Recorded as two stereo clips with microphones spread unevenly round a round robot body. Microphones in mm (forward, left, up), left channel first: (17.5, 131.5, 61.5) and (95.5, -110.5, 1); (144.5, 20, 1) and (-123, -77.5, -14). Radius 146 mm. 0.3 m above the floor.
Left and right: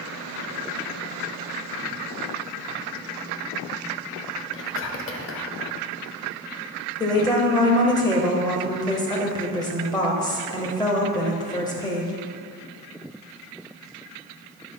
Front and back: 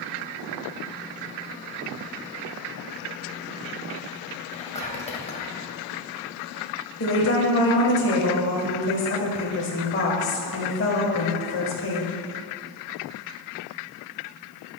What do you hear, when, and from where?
4.5 s whispering: 80° left, 1.4 m
7.0 s a woman speaking: 25° left, 1.4 m